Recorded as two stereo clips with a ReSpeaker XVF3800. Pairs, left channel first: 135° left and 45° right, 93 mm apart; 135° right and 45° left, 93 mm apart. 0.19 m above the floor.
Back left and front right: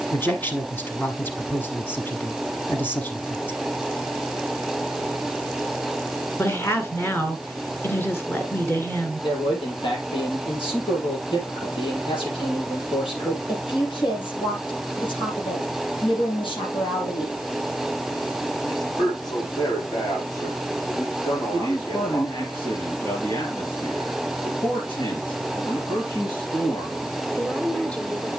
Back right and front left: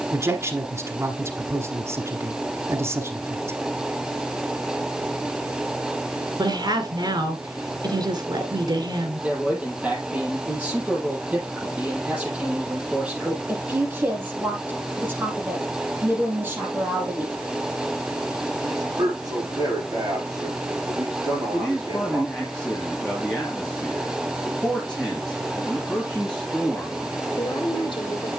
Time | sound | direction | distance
0.1 | a man speaking | 80° left | 1.2 m
6.4 | a woman speaking | 75° left | 2.5 m
9.2 | a man speaking | 120° left | 6.5 m
13.5 | a woman speaking | 115° left | 6 m
18.6 | a man speaking | 95° left | 7.5 m
21.5 | a man speaking | 145° left | 4 m
27.3 | a woman speaking | 150° right | 2.5 m